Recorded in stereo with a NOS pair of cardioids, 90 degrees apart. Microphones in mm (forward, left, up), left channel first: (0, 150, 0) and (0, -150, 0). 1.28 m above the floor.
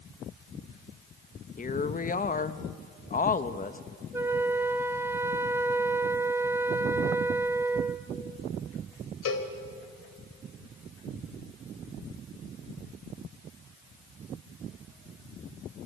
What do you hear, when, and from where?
1.6 s a woman speaking: 25° left, 1.4 m
4.1 s a flute: 10° right, 1.2 m
9.2 s a cowbell: 50° left, 3.5 m